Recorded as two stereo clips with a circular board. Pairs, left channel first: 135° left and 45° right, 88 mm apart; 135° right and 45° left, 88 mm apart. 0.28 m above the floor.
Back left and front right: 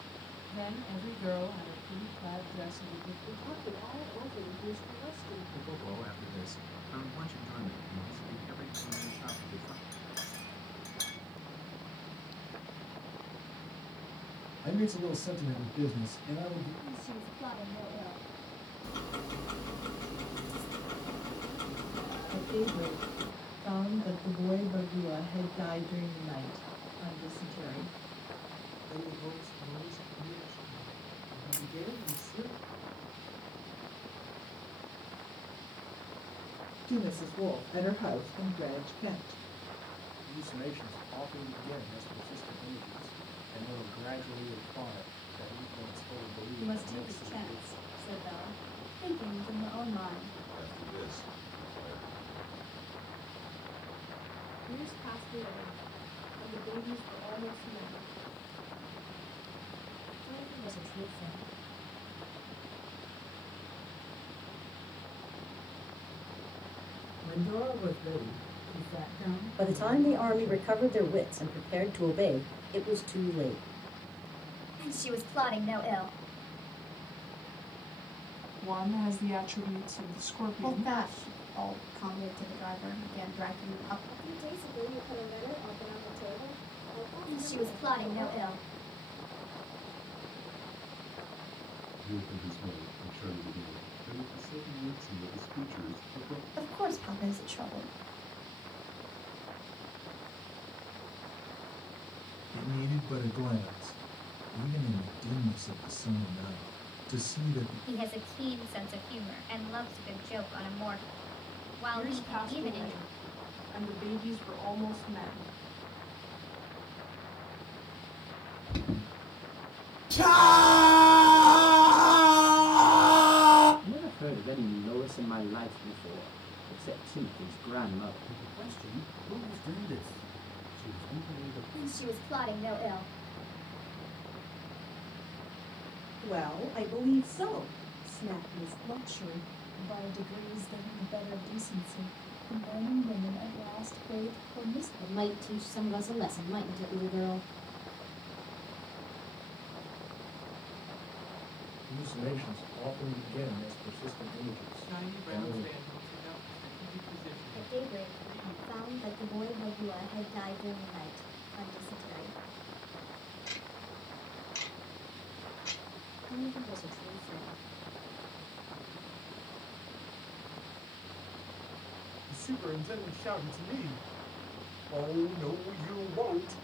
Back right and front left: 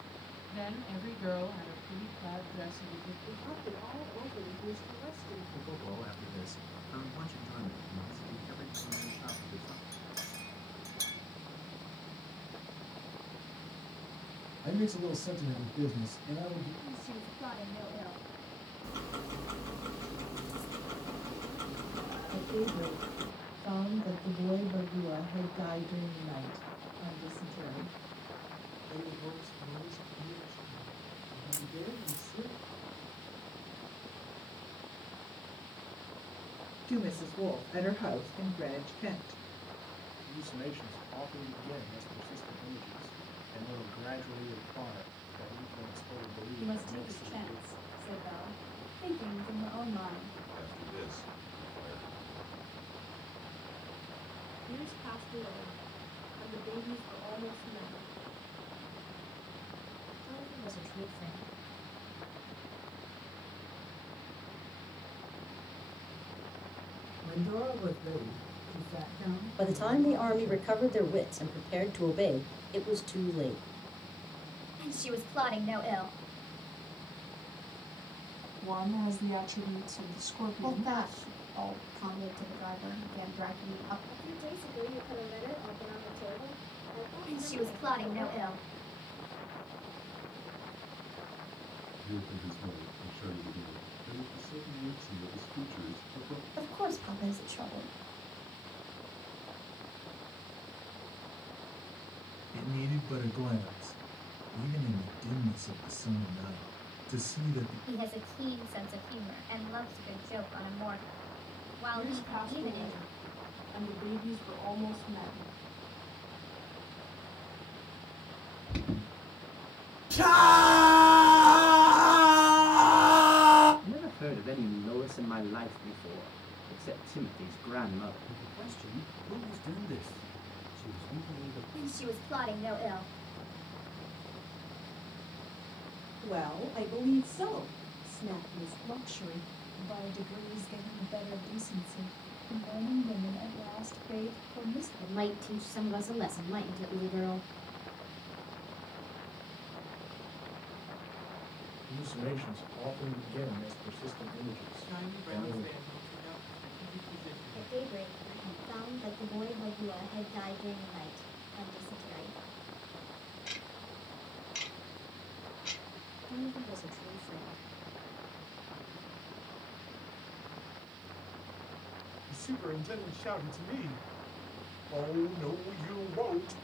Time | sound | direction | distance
0.5 | a woman speaking | 155° left | 1.6 m
3.2 | a woman speaking | 125° left | 3 m
5.5 | a man speaking | 155° right | 1.0 m
8.7 | a clink | 95° left | 2 m
14.6 | a man speaking | 80° left | 2.5 m
16.8 | a woman speaking | 145° left | 2.5 m
18.8 | ticking | 95° left | 1.1 m
22.3 | a woman speaking | 55° left | 1.2 m
28.9 | a woman speaking | 80° left | 2.0 m
31.5 | a camera shutter | 70° left | 1.3 m
36.9 | a woman speaking | 150° left | 3 m
40.3 | a man speaking | 155° left | 1.6 m
46.6 | a woman speaking | 115° left | 1.5 m
50.5 | a man speaking | 115° left | 3.5 m
54.7 | a woman speaking | 115° left | 2.5 m
60.2 | a woman speaking | 145° left | 2 m
67.2 | a man speaking | 110° left | 2.5 m
69.6 | a woman speaking | 40° right | 1.1 m
74.8 | a woman speaking | 115° left | 1.1 m
78.6 | a woman speaking | 25° left | 1.6 m
80.6 | a woman speaking | 75° left | 2.5 m
84.1 | a woman speaking | 120° left | 3.5 m
87.3 | a woman speaking | 130° left | 3 m
92.0 | a man speaking | straight ahead | 1.4 m
96.6 | a woman speaking | 35° left | 1.6 m
102.5 | a man speaking | 110° left | 3 m
107.9 | a woman speaking | 50° left | 1.3 m
111.9 | a woman speaking | 50° left | 1.9 m
118.7 | an alarm | 125° left | 2.5 m
120.1 | a scream | 120° left | 3.5 m
123.8 | a woman speaking | 150° left | 2.5 m
128.3 | a man speaking | 70° right | 1.3 m
131.7 | a woman speaking | 120° left | 3 m
136.2 | a woman speaking | 90° left | 1.4 m
138.8 | a woman speaking | 150° left | 1.5 m
145.0 | a woman speaking | 120° left | 3 m
151.9 | a man speaking | 135° left | 1.1 m
154.7 | a man speaking | 95° left | 2.5 m
157.5 | a woman speaking | 115° left | 1.2 m
163.5 | ticking | 130° left | 2.0 m
166.3 | a woman speaking | 100° left | 1.8 m
172.3 | a woman speaking | 65° right | 1.0 m